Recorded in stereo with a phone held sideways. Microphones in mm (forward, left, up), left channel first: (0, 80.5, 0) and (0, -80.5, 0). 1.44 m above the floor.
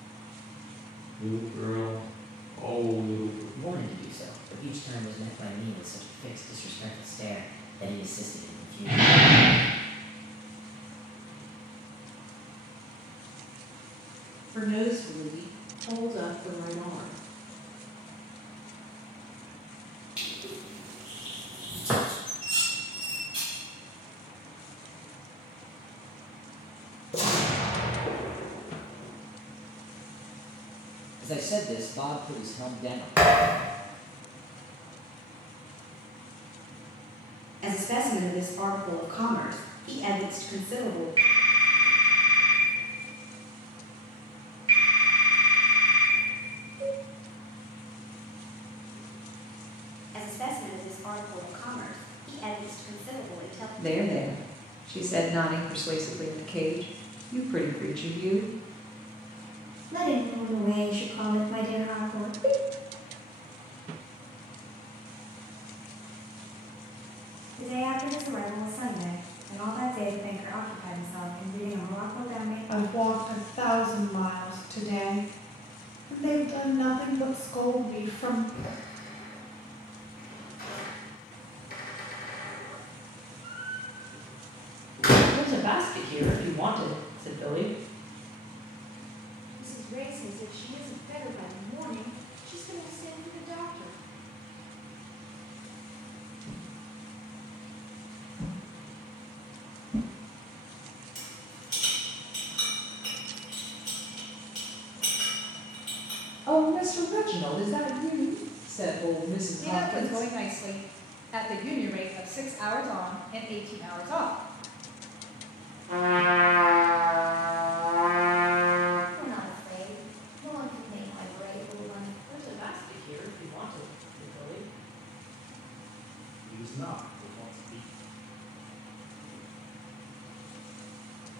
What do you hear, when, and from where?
1.2 s a man speaking: 15° right (ahead or behind), 1.8 m
3.5 s a man speaking: 50° left (ahead or behind), 0.8 m
8.8 s a door slam: 55° right (ahead or behind), 0.7 m
14.5 s a woman speaking: 45° right (ahead or behind), 1.1 m
20.2 s crushing: 5° right (ahead or behind), 1.4 m
22.3 s dishes clattering: 30° right (ahead or behind), 1.0 m
27.1 s an explosion: 40° left (ahead or behind), 0.5 m
31.2 s a man speaking: 75° left (ahead or behind), 0.9 m
33.2 s a thud: 10° right (ahead or behind), 0.7 m
37.6 s a woman speaking: 55° right (ahead or behind), 1.1 m
41.2 s a phone ringing: 35° right (ahead or behind), 0.8 m
46.8 s a cowbell: 55° right (ahead or behind), 0.7 m
50.1 s a woman speaking: 5° left (ahead or behind), 0.9 m
53.8 s a woman speaking: 5° left (ahead or behind), 0.7 m
59.9 s a woman speaking: 55° right (ahead or behind), 0.8 m
62.4 s a cowbell: 5° right (ahead or behind), 0.9 m
67.6 s a woman speaking: 15° right (ahead or behind), 1.4 m
72.7 s a woman speaking: 45° left (ahead or behind), 0.7 m
78.5 s a door slam: 70° left (ahead or behind), 0.7 m
85.3 s a woman speaking: 45° right (ahead or behind), 0.8 m
89.6 s a woman speaking: 75° right (ahead or behind), 0.9 m
96.5 s a whoosh: centre (ahead or behind), 1.9 m
101.2 s a rattle: centre (ahead or behind), 1.7 m
106.5 s a woman speaking: 15° left (ahead or behind), 0.6 m
109.6 s a woman speaking: 10° right (ahead or behind), 0.6 m
115.9 s a trumpet: 50° right (ahead or behind), 0.8 m
119.1 s a woman speaking: 30° right (ahead or behind), 1.7 m
122.3 s a woman speaking: 40° right (ahead or behind), 1.7 m
126.4 s a man speaking: centre (ahead or behind), 1.6 m